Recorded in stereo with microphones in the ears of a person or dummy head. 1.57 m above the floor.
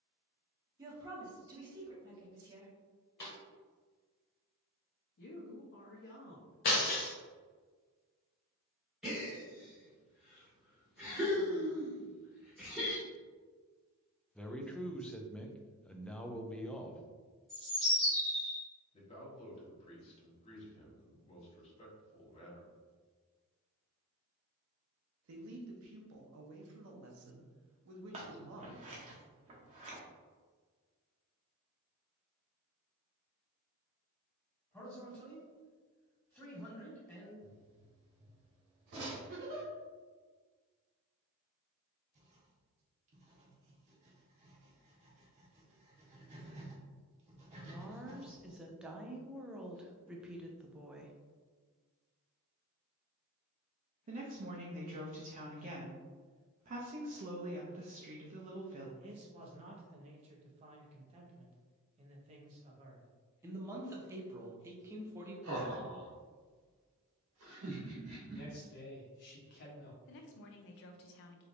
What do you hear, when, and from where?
0.8 s a woman speaking: 20° right (ahead or behind), 1.6 m
3.2 s a snare drum: 20° left (ahead or behind), 1.9 m
5.2 s a woman speaking: 65° left (ahead or behind), 1.0 m
6.7 s breaking glass: 30° left (ahead or behind), 0.8 m
9.0 s a gasp: centre (ahead or behind), 1.4 m
14.3 s a man speaking: 5° left (ahead or behind), 0.5 m
17.5 s a bird: centre (ahead or behind), 1.3 m
18.9 s a man speaking: 35° left (ahead or behind), 1.6 m
25.3 s a man speaking: 75° right (ahead or behind), 1.0 m
28.1 s scissors: 35° right (ahead or behind), 0.9 m
34.7 s a man speaking: 10° left (ahead or behind), 1.8 m
37.4 s a pop: 60° right (ahead or behind), 1.9 m
39.3 s a giggle: 40° right (ahead or behind), 1.7 m
42.1 s writing: 40° right (ahead or behind), 1.5 m
47.7 s a woman speaking: 5° right (ahead or behind), 0.6 m
54.1 s a woman speaking: 40° right (ahead or behind), 0.7 m
59.0 s a man speaking: 35° right (ahead or behind), 1.1 m
63.4 s a man speaking: 15° right (ahead or behind), 1.0 m
65.5 s laughter: 80° right, 1.6 m
68.3 s a man speaking: 50° left (ahead or behind), 1.1 m
70.1 s a woman speaking: 55° left (ahead or behind), 0.5 m